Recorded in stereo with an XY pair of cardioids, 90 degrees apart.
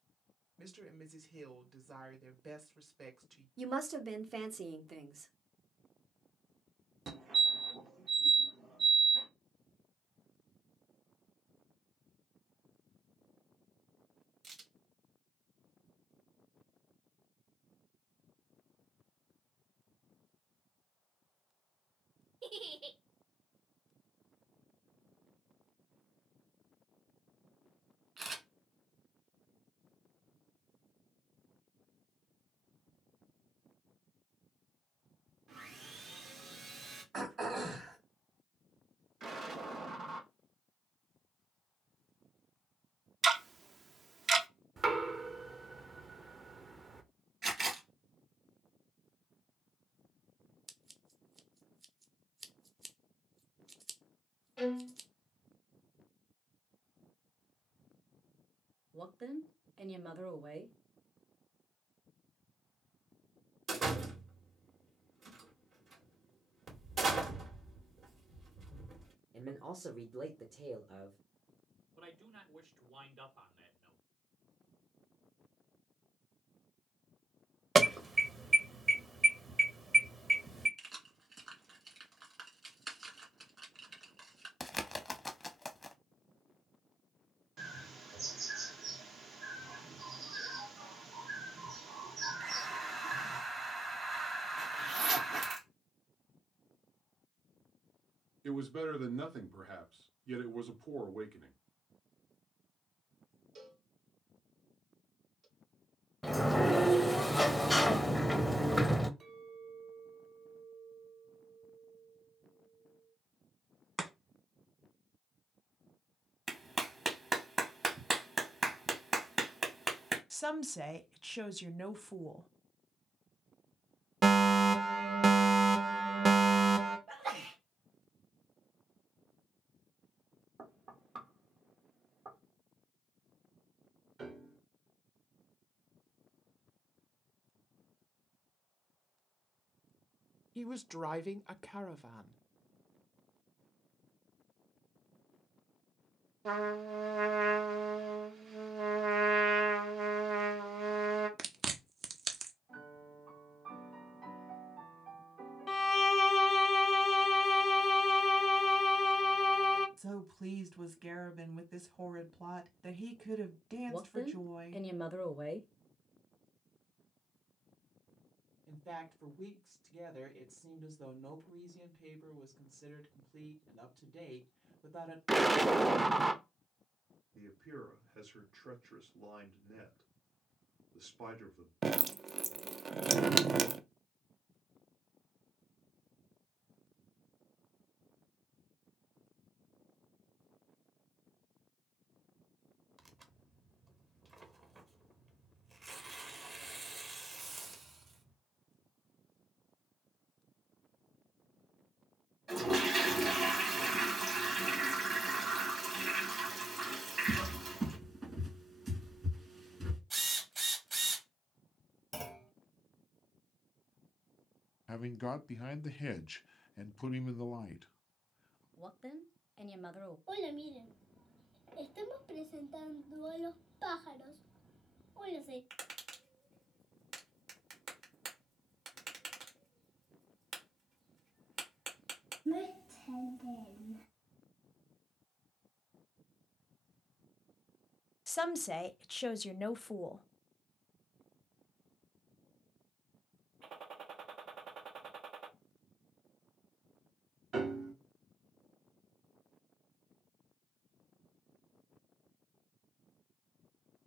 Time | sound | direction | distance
0.6 | a woman speaking | 55° right | 1.7 m
3.6 | a woman speaking | 55° right | 1.0 m
7.1 | a fire alarm | 65° right | 1.5 m
14.4 | a crack | 50° right | 2 m
22.4 | a giggle | 65° right | 2.5 m
28.2 | a camera shutter | 35° right | 1.8 m
35.5 | sawing | 65° right | 1.8 m
37.1 | throat clearing | 55° right | 2.5 m
39.2 | an explosion | 60° right | 2.5 m
43.2 | ticking | 45° right | 0.6 m
44.8 | knocking | 40° right | 0.9 m
47.4 | a camera shutter | 35° right | 2 m
50.7 | scissors | 30° right | 0.7 m
54.6 | a violin | 5° left | 0.6 m
58.9 | a woman speaking | 50° right | 1.6 m
63.7 | a door slam | 60° right | 2.5 m
69.3 | a man speaking | 40° right | 0.9 m
72.0 | a man speaking | 70° right | 2.5 m
77.8 | an alarm | 40° right | 1.3 m
80.8 | keys jangling | 40° right | 2 m
84.6 | a bird | 10° left | 0.7 m
87.6 | a bird | 70° right | 1.5 m
92.4 | breathing | 40° right | 1.5 m
94.6 | a zipper | 65° right | 1.7 m
98.4 | a man speaking | 65° right | 1.7 m
103.5 | a cowbell | 70° right | 1.7 m
106.2 | a sliding door | straight ahead | 0.6 m
109.2 | a clink | 65° right | 2.5 m
114.0 | chopping | 25° right | 1.2 m
116.5 | a clap | 35° right | 1.3 m
120.3 | a woman speaking | 10° right | 0.8 m
124.2 | a fire alarm | 50° right | 1.0 m
127.1 | a sneeze | 70° right | 2.5 m
130.6 | knocking | 65° right | 1.6 m
134.2 | a piano | 55° right | 1.5 m
140.6 | a woman speaking | 5° right | 0.5 m
146.4 | a trumpet | 65° right | 1.2 m
151.4 | chewing | 55° right | 0.7 m
152.7 | a piano | 70° right | 2 m
155.7 | a violin | 35° left | 0.5 m
160.0 | a woman speaking | 45° right | 1.8 m
163.9 | a woman speaking | 5° right | 0.6 m
168.7 | a woman speaking | 60° right | 1.9 m
175.3 | an explosion | 25° right | 0.6 m
177.3 | a man speaking | 65° right | 1.7 m
181.8 | dripping | 50° right | 0.5 m
193.0 | tearing paper | 35° right | 1.0 m
197.4 | a hiss | 50° right | 2.5 m
202.5 | a toilet flushing | 45° right | 1.8 m
207.3 | a cupboard door | 40° right | 2 m
210.1 | a drill | 35° right | 1.3 m
212.1 | a clunk | 5° right | 0.7 m
214.9 | a man speaking | 30° left | 0.6 m
218.8 | a woman speaking | 5° right | 0.7 m
220.3 | a child speaking | 45° right | 2.0 m
225.7 | tapping | 60° right | 1.8 m
232.4 | a child speaking | 40° right | 2.5 m
238.3 | a woman speaking | 20° left | 0.6 m
243.6 | a gunshot | 70° right | 0.7 m
247.5 | a piano | 70° right | 1.2 m